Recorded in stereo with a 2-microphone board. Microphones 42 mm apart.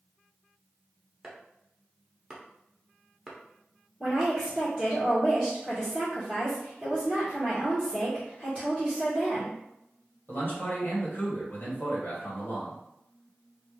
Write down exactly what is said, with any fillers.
When I expected or wished for the sacrifice, it was not for my own sake. I told you so then. The lunch party and the cougar were then photographed on the lawn.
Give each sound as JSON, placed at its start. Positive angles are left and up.
{"t": 1.2, "sound": "chopping", "side_deg": -10, "distance_m": 1.0}
{"t": 4.0, "sound": "a woman speaking", "side_deg": 15, "distance_m": 1.5}
{"t": 10.3, "sound": "a man speaking", "side_deg": 50, "distance_m": 1.8}